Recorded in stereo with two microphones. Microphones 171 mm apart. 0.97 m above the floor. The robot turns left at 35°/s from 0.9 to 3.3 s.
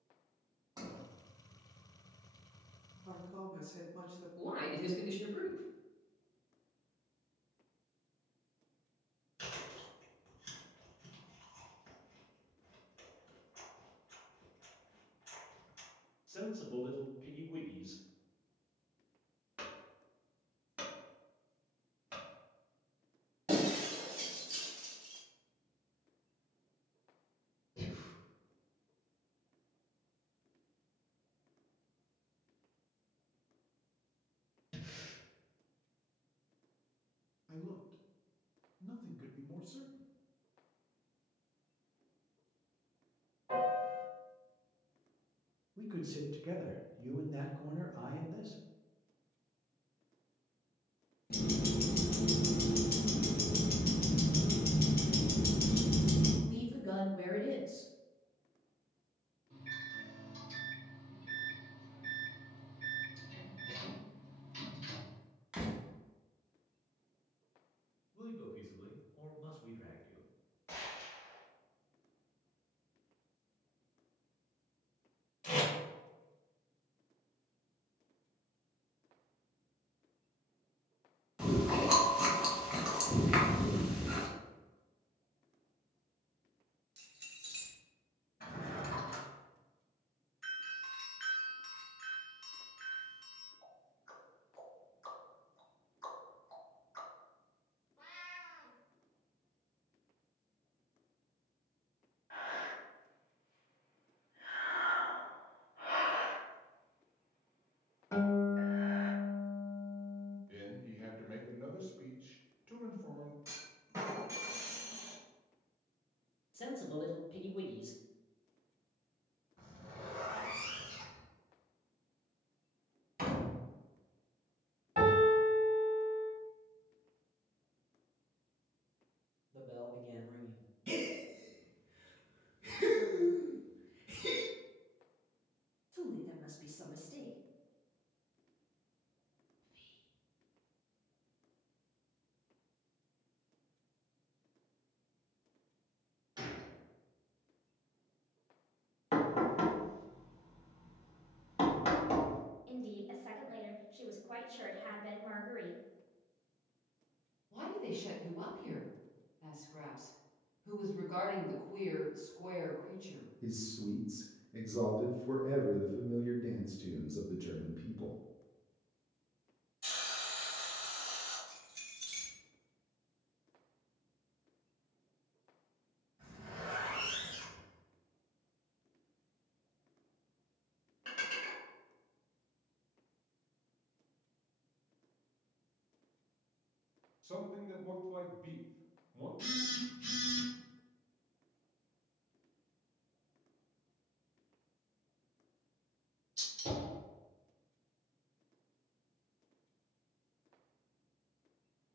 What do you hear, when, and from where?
0.8 s a sliding door: 25° right (ahead or behind), 0.7 m
3.0 s a woman speaking: 30° right (ahead or behind), 1.3 m; by 4.3 s 35° right (ahead or behind), 1.3 m
4.4 s a man speaking: 65° left (ahead or behind), 1.2 m
9.4 s chewing: 10° left (ahead or behind), 1.4 m
16.3 s a man speaking: 5° left (ahead or behind), 1.0 m
19.6 s a clunk: 10° right (ahead or behind), 0.9 m
23.5 s breaking glass: 50° right (ahead or behind), 1.1 m
27.8 s breathing: 20° left (ahead or behind), 1.2 m
34.7 s breathing: centre (ahead or behind), 0.5 m
37.5 s a man speaking: centre (ahead or behind), 0.6 m
43.5 s a piano: 30° right (ahead or behind), 1.3 m
45.8 s a man speaking: 20° right (ahead or behind), 0.6 m
51.3 s ticking: 65° left (ahead or behind), 0.5 m
56.5 s a woman speaking: 20° left (ahead or behind), 0.8 m
59.5 s a microwave: 45° right (ahead or behind), 1.0 m
65.5 s a door slam: 5° right (ahead or behind), 0.6 m
68.1 s a man speaking: 45° left (ahead or behind), 1.1 m
70.7 s a gunshot: 15° left (ahead or behind), 0.7 m
75.4 s tape being pulled: 50° left (ahead or behind), 1.0 m
81.4 s chewing: 5° right (ahead or behind), 0.8 m
87.0 s keys jangling: 85° right, 0.6 m
88.4 s a drawer: 60° left (ahead or behind), 0.9 m
90.4 s a doorbell: centre (ahead or behind), 0.7 m
93.6 s ticking: 20° left (ahead or behind), 1.4 m
98.0 s a cat meowing: 10° left (ahead or behind), 0.8 m
102.3 s breathing: 60° left (ahead or behind), 1.1 m
108.1 s a guitar: 15° left (ahead or behind), 0.5 m
110.5 s a man speaking: 10° right (ahead or behind), 0.9 m
113.5 s a clunk: 20° right (ahead or behind), 1.0 m
116.5 s a man speaking: 35° left (ahead or behind), 0.8 m
119.6 s a zipper: 45° left (ahead or behind), 1.3 m
123.2 s a door slam: 60° right (ahead or behind), 0.7 m
125.0 s a piano: 50° right (ahead or behind), 1.1 m
129.5 s a man speaking: 45° right (ahead or behind), 0.9 m
130.9 s a gasp: 40° right (ahead or behind), 1.4 m
135.9 s a woman speaking: 15° right (ahead or behind), 1.1 m
139.6 s whispering: 25° right (ahead or behind), 0.5 m
146.4 s a gunshot: 25° right (ahead or behind), 0.5 m
149.1 s knocking: 40° left (ahead or behind), 0.5 m
152.7 s a woman speaking: 40° right (ahead or behind), 0.9 m
157.5 s a woman speaking: 50° left (ahead or behind), 1.2 m
163.4 s a man speaking: 20° right (ahead or behind), 0.6 m
169.8 s a hiss: 65° left (ahead or behind), 1.0 m
171.5 s keys jangling: 70° right (ahead or behind), 0.7 m
176.2 s a zipper: 35° right (ahead or behind), 1.3 m
181.1 s dishes clattering: 45° left (ahead or behind), 0.8 m
187.2 s a man speaking: 45° right (ahead or behind), 0.9 m
189.4 s a phone buzzing: 55° left (ahead or behind), 1.1 m
196.4 s a gunshot: 45° right (ahead or behind), 0.9 m